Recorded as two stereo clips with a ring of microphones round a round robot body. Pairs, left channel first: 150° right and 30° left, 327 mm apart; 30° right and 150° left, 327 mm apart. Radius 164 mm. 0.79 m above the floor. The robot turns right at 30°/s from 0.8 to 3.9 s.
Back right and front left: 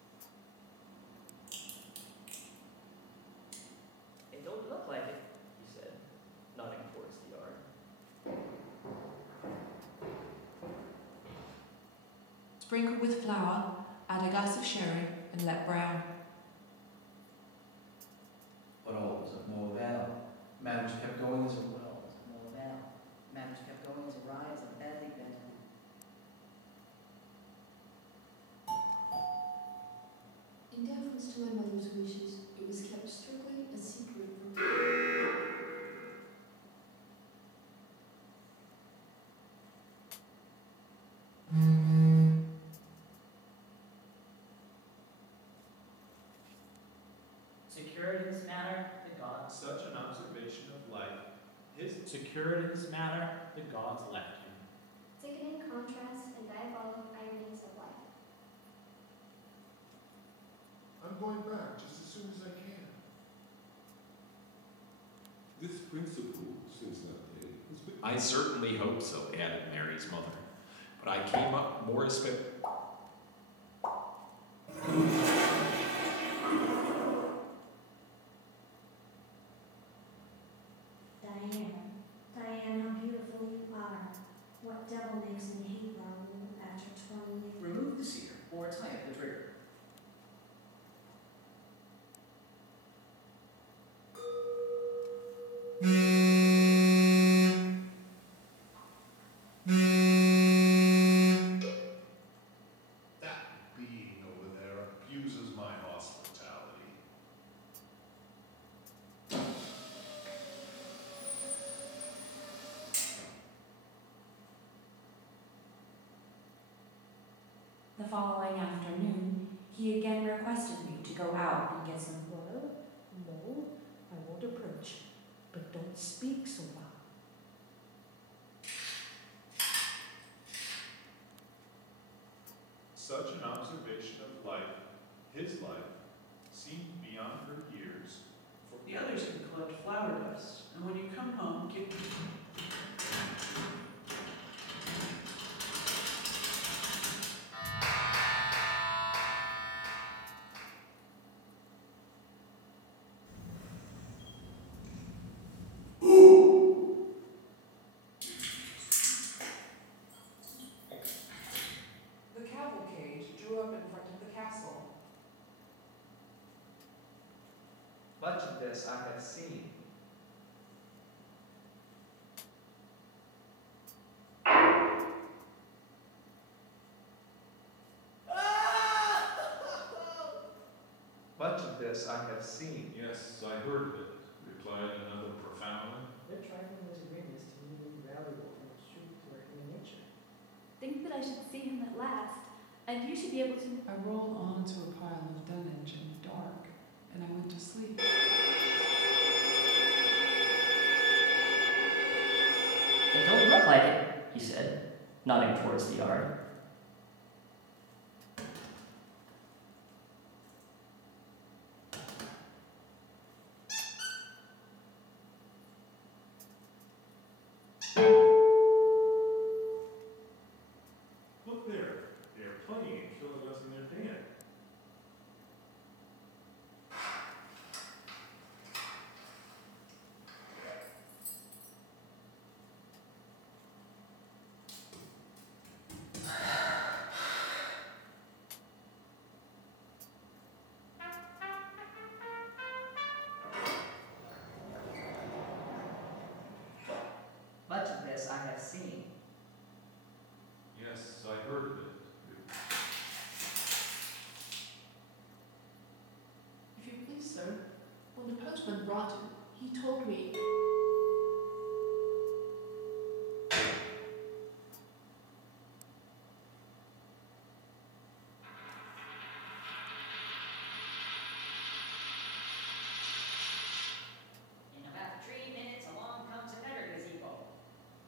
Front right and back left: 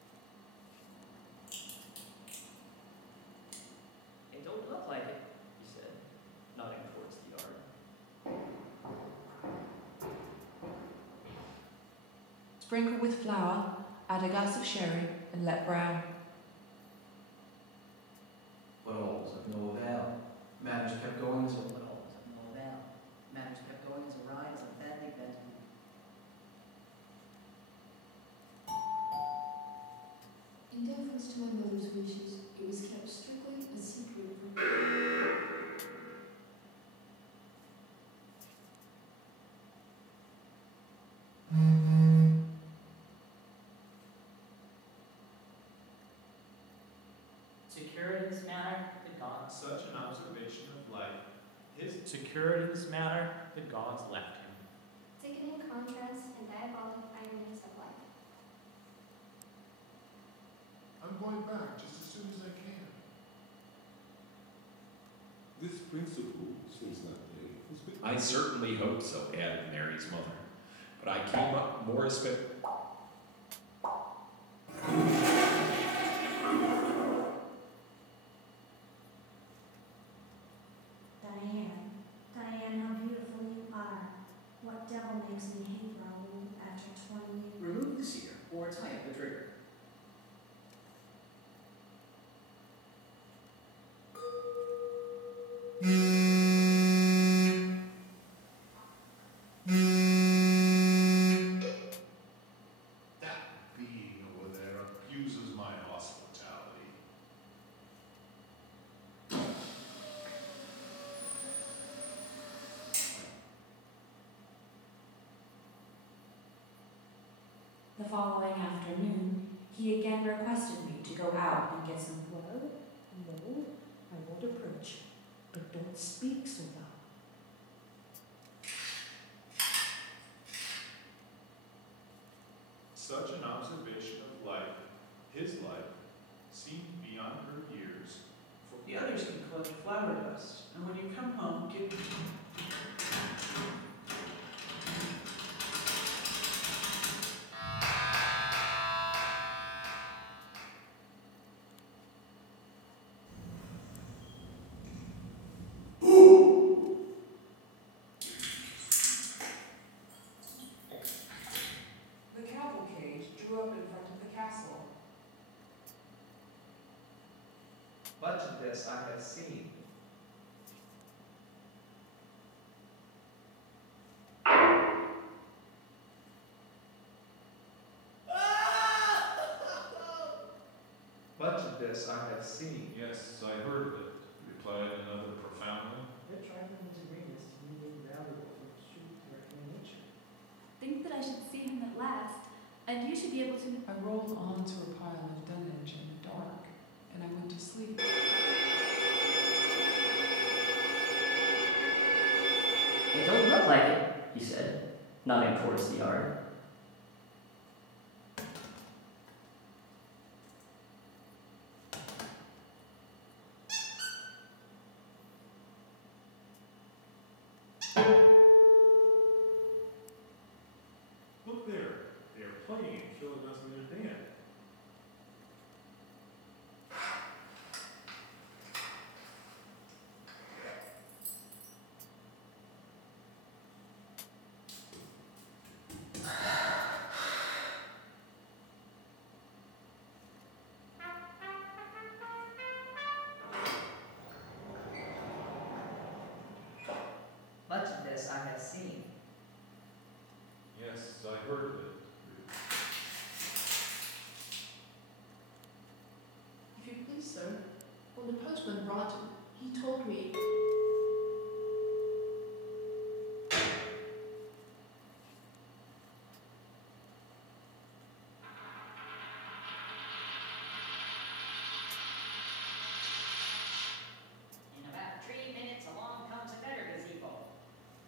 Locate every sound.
1.5 s a crack: 35° left, 0.9 m; by 3.6 s 100° left, 0.9 m
4.3 s a man speaking: 65° right, 0.6 m
8.2 s footsteps: 155° left, 1.3 m; by 11.6 s 125° left, 3 m
12.6 s a woman speaking: 125° right, 0.5 m
18.8 s a man speaking: 125° left, 2.0 m
21.7 s a man speaking: 165° left, 0.7 m
28.7 s a doorbell: 160° left, 1.8 m
30.7 s a woman speaking: 145° left, 1.6 m
34.6 s an alarm: 150° left, 1.6 m
41.5 s a phone buzzing: 140° left, 1.4 m
47.7 s a man speaking: 125° left, 1.6 m
49.5 s a man speaking: 20° right, 0.8 m
52.1 s a man speaking: 140° left, 0.6 m
55.2 s a woman speaking: 115° left, 1.2 m
61.0 s a man speaking: 135° left, 0.9 m
65.6 s a man speaking: 90° right, 0.6 m
68.0 s a man speaking: 150° right, 0.5 m
71.3 s a pop: 155° right, 0.7 m
74.7 s a toilet flushing: 100° left, 0.7 m
81.2 s a woman speaking: 160° left, 0.6 m
87.6 s a man speaking: 110° right, 1.2 m
94.2 s a clink: 125° right, 1.0 m
95.8 s a phone buzzing: 95° left, 0.9 m
101.6 s a cowbell: 115° right, 1.0 m
103.2 s a man speaking: 130° left, 1.5 m
109.3 s a squeak: 110° right, 0.8 m
112.9 s hammering: 120° left, 1.8 m
118.0 s a woman speaking: 45° right, 0.9 m
122.3 s a woman speaking: 65° right, 0.5 m
128.6 s chewing: 135° left, 1.9 m
133.0 s a man speaking: 115° left, 1.2 m
138.9 s a woman speaking: straight behind, 1.3 m
141.9 s a rattle: 80° right, 0.7 m
147.5 s a clap: 125° left, 0.9 m
153.3 s a camera shutter: 110° right, 0.5 m
156.0 s a shout: 175° right, 1.2 m
158.2 s crushing: 125° left, 1.5 m
162.3 s a woman speaking: 135° left, 1.8 m
168.2 s a woman speaking: 175° left, 1.0 m
174.4 s a clunk: 95° left, 0.7 m
178.3 s crying: 140° left, 0.6 m
181.4 s a woman speaking: 65° right, 0.7 m
182.9 s a man speaking: 150° left, 0.6 m
186.3 s a man speaking: 135° left, 0.8 m
190.8 s a woman speaking: 125° left, 0.6 m
193.9 s a woman speaking: 20° right, 0.6 m
198.0 s a violin: 105° right, 1.1 m
203.1 s a man speaking: 55° left, 0.6 m
208.4 s a clunk: 30° right, 0.5 m
213.7 s a squeak: 150° left, 0.9 m
218.0 s a guitar: 155° left, 1.2 m
221.4 s a man speaking: 80° right, 1.0 m
226.9 s a zipper: 140° left, 1.5 m
230.8 s keys jangling: 150° left, 0.9 m
234.7 s tape being pulled: 125° right, 1.2 m
236.2 s breathing: 135° left, 1.5 m
241.0 s a trumpet: 125° right, 0.8 m
243.4 s a sliding door: 145° left, 1.9 m
247.7 s a woman speaking: straight ahead, 0.8 m
250.7 s a man speaking: 80° left, 0.7 m
252.5 s crumpling: 95° left, 1.7 m
256.8 s a woman speaking: 80° left, 0.8 m
260.3 s a clink: 80° right, 0.6 m
263.5 s a gunshot: 120° left, 1.8 m
268.4 s a dropped coin: 140° left, 1.2 m
274.7 s a man speaking: 140° left, 1.4 m